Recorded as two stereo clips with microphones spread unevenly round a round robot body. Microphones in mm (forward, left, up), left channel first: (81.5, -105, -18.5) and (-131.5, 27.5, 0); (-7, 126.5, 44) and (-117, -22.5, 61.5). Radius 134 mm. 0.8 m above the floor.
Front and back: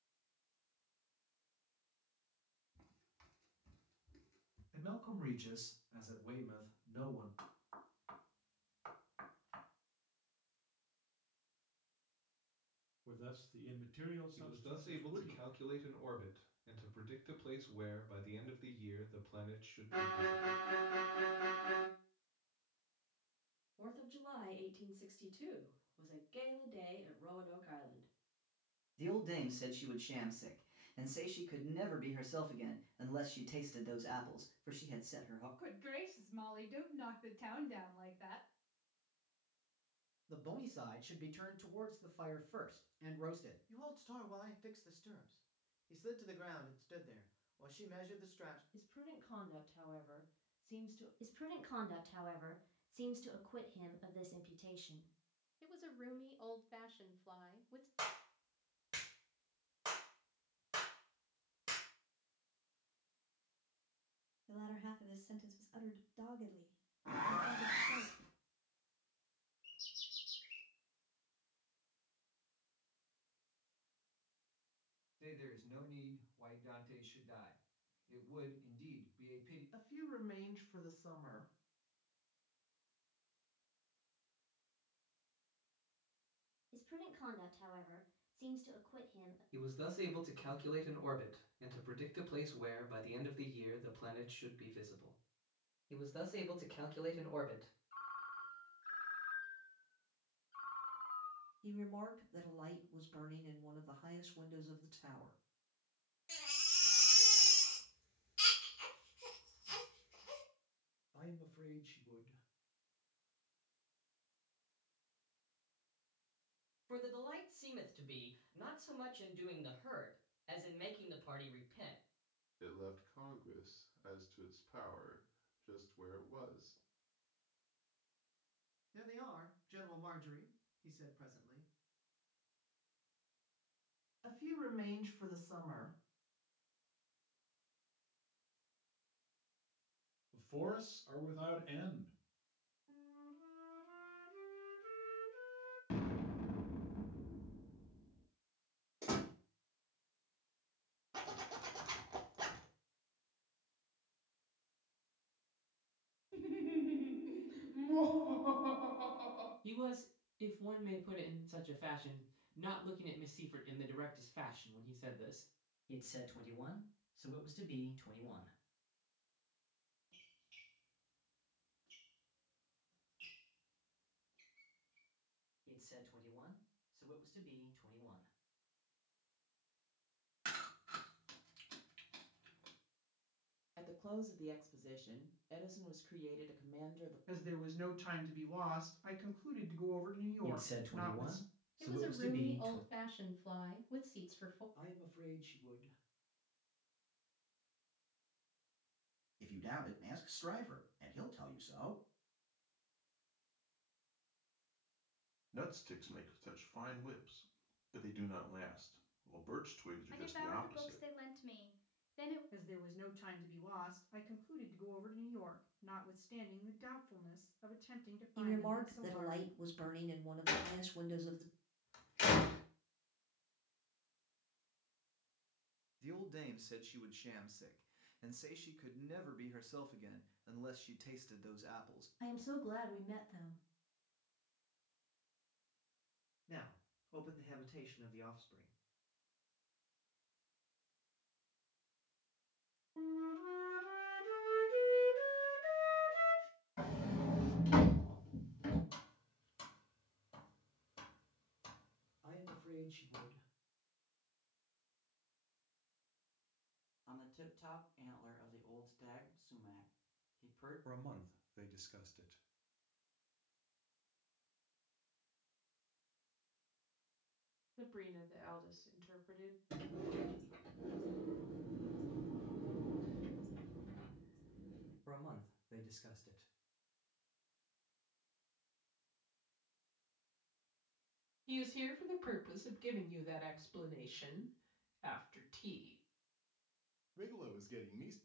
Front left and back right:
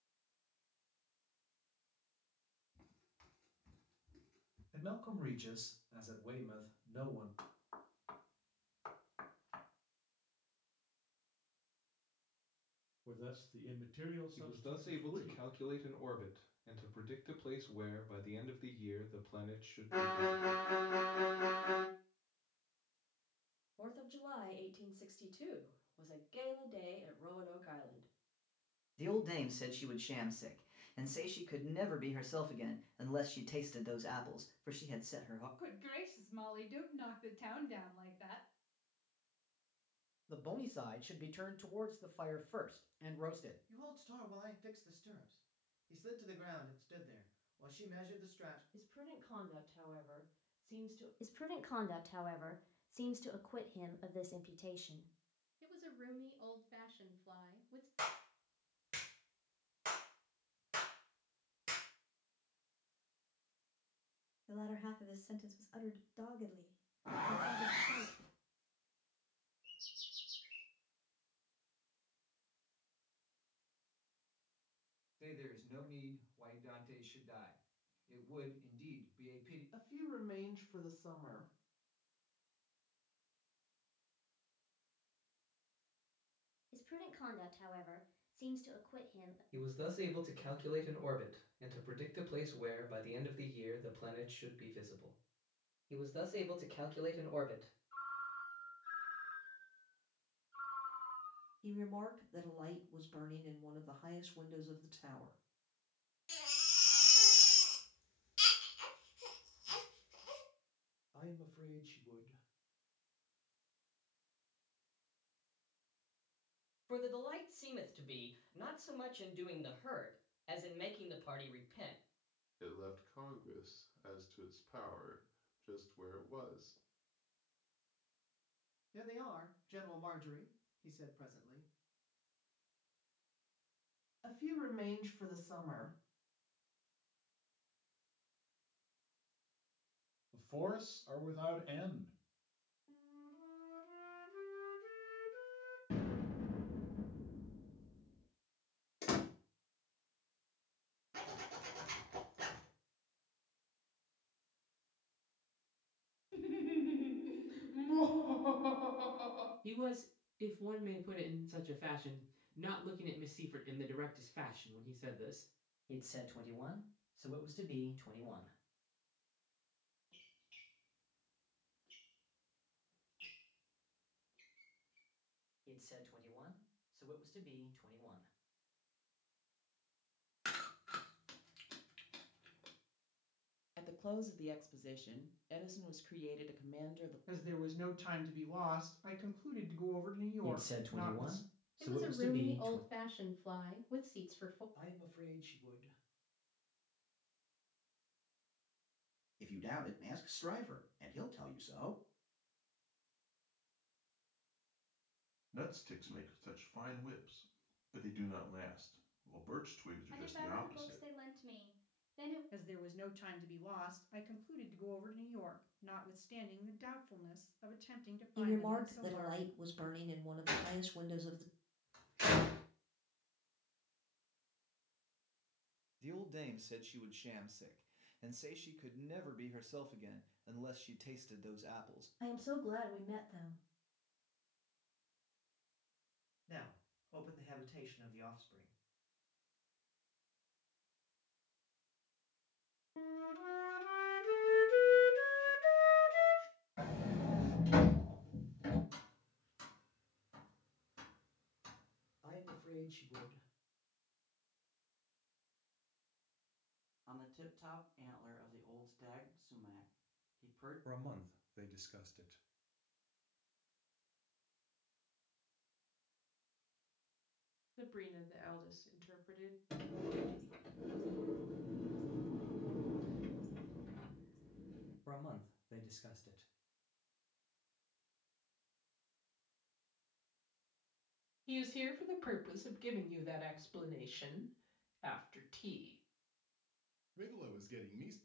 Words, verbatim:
And Malcolm Regis, as at Weymouth, no one Or thus the immaterial He was thus able to calculate an orbit, and to predict a place where, by the end of the year, the planet should be visible. fourth of July, eighteen sixty-two, was a gala day at Roanoke Island. The old dame said she would sham sick, and say she could never be herself again unless she tasted those apples, for she had set her heart. Good gracious, Molly, don't knock the town down like that. The bony side should be turned towards the fire first, and roasted. You hold Star while I fix the stirrups. He slid to the ground and stood there, while she measured the straps. His prudent conduct, however, seems to His prudent conduct, however, seems to acquit him of this imputation. It was a roomy, old-fashioned fly, with The latter half of this sentence was uttered doggedly. Say there is no need why Dante should die. It would, indeed, be a pity. A few remained for the summer. His prudent conduct, however, seems to acquit him. He was thus able to calculate an orbit, and to predict a place where, by the end of the year, the planet should be visible. He was thus able to calculate an orbit. He remarked that a light was burning in one of the highest windows of the tower. I am afraid she would. For the delight seemeth to be not so much in doing the hurt as in making the party repent. It left Congress, as to its power, just where it was. There they are, General Marjorie, he said presently. A few remained for the summer. The forests are without end. He was, if one may put it in such a fashion, not looking at Miss Seyffert in the directest fashion when he said this. He'd said twenty-one, so it was to be twenty-one. He'd said twenty-one, so it was to be twenty-one. At the close of the exposition, Edison was created a commander of the... As there was no time to be lost, I concluded to go over to New York. He'd said twenty-one, so it was, it was a roomy, old-fashioned fly with seats for four. I am afraid she would. If you doubt it, ask Stryver, and he'll tell you so. Nutsticks make such fine whips, but they do not last, while birch twigs are I just the opposite. I devoured the books they lent me. Then it... As there was no time to be lost, I concluded to go over to New York, notwithstanding the doubtfulness of attempting to find... He remarked that a light was burning in one of the highest windows of the... The old dame said she would sham sick, and say she could never be herself again unless she tasted those apples. I am so glad we met them. Now, open the habitation of the offspring. I am afraid she would. On the tip-top antler of the old stag sumac, he perched. For a month they discussed it. Sabrina, the eldest, interpreted. For a month they discussed it. He is here for the purpose of giving you that explanation after tea. Bigelow is getting me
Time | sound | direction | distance
2.8 | footsteps | 140° left | 1.2 m
4.7 | a man speaking | 170° left | 1.4 m
7.4 | knocking | 125° left | 1.5 m
13.1 | a man speaking | 175° left | 0.9 m
14.4 | a man speaking | 110° left | 1.4 m
19.9 | a violin | 120° left | 0.6 m
23.8 | a woman speaking | 90° left | 1.1 m
29.0 | a man speaking | 120° left | 0.7 m
35.6 | a woman speaking | 65° left | 1.0 m
40.3 | a man speaking | 125° left | 0.7 m
43.7 | a man speaking | 115° right | 0.7 m
48.7 | a woman speaking | 65° right | 1.1 m
51.2 | a woman speaking | 120° left | 0.5 m
55.6 | a woman speaking | 120° right | 0.6 m
58.0 | a clap | 140° right | 0.9 m
64.5 | a woman speaking | 105° left | 0.7 m
67.0 | a zipper | 175° left | 1.6 m
69.6 | a bird | 70° right | 0.7 m
75.2 | a man speaking | 145° left | 1.4 m
79.7 | a woman speaking | straight ahead | 0.6 m
86.7 | a woman speaking | 75° left | 0.8 m
89.5 | a man speaking | 165° right | 1.4 m
95.9 | a man speaking | 115° right | 0.9 m
97.9 | a ringtone | 90° right | 0.6 m
101.6 | a woman speaking | 150° left | 1.0 m
106.3 | a baby crying | 50° left | 0.9 m
111.1 | a man speaking | straight ahead | 0.5 m
116.9 | a man speaking | 95° left | 1.2 m
122.6 | a man speaking | 135° left | 1.1 m
128.9 | a man speaking | 105° left | 1.5 m
134.2 | a woman speaking | 120° left | 1.6 m
140.3 | a man speaking | 170° right | 1.0 m
142.9 | a flute | 125° left | 1.0 m
145.9 | an explosion | 15° right | 0.6 m
149.0 | a door slam | 65° left | 0.8 m
151.1 | a zipper | 140° right | 0.5 m
156.3 | laughter | 65° left | 1.1 m
159.6 | a man speaking | 150° right | 1.3 m
165.9 | a man speaking | 15° right | 0.7 m
170.1 | a squeak | 155° left | 1.2 m
175.7 | a man speaking | 140° left | 1.6 m
180.4 | chewing | 145° left | 1.1 m
183.8 | a woman speaking | 65° left | 0.6 m
187.3 | a woman speaking | 165° left | 1.0 m
190.4 | a man speaking | straight behind | 0.6 m
191.8 | a woman speaking | 10° right | 0.9 m
194.8 | a man speaking | 30° left | 1.0 m
199.4 | a man speaking | 100° left | 1.2 m
205.5 | a man speaking | 160° right | 1.2 m
210.1 | a woman speaking | 60° right | 0.6 m
212.5 | a woman speaking | 40° left | 0.6 m
218.4 | a woman speaking | 175° right | 0.6 m
220.5 | a door slam | 80° right | 0.6 m
226.0 | a man speaking | straight behind | 0.5 m
232.2 | a woman speaking | 5° right | 0.8 m
236.5 | a man speaking | 25° left | 0.8 m
243.0 | a flute | 75° left | 0.5 m
246.8 | a sliding door | 20° left | 0.8 m
248.9 | tapping | 100° right | 0.7 m
252.2 | a man speaking | 120° left | 1.1 m
257.1 | a man speaking | 65° right | 0.6 m
260.9 | a man speaking | 160° right | 0.5 m
267.8 | a woman speaking | 60° left | 0.8 m
269.7 | a sliding door | 135° left | 1.2 m
275.1 | a man speaking | 50° left | 0.6 m
281.5 | a woman speaking | 130° left | 1.8 m
287.2 | a man speaking | 135° right | 0.6 m